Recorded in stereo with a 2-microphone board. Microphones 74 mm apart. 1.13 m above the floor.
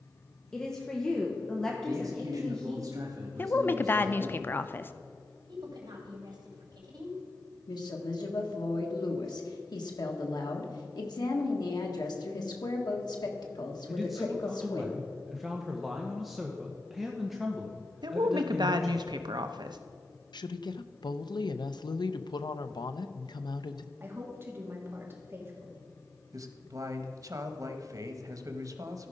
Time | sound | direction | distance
0.5 | a woman speaking | 10° left (ahead or behind) | 1.0 m
1.9 | a man speaking | 50° right (ahead or behind) | 1.1 m
3.4 | a woman speaking | 25° left (ahead or behind) | 0.5 m
5.5 | a woman speaking | 75° right (ahead or behind) | 3 m
7.7 | a woman speaking | 70° left (ahead or behind) | 1.5 m
13.9 | a man speaking | centre (ahead or behind) | 0.8 m
18.0 | a woman speaking | 75° right (ahead or behind) | 0.7 m
20.3 | a woman speaking | 80° left | 0.5 m
24.0 | a woman speaking | 30° right (ahead or behind) | 2 m
26.3 | a man speaking | 55° right (ahead or behind) | 0.9 m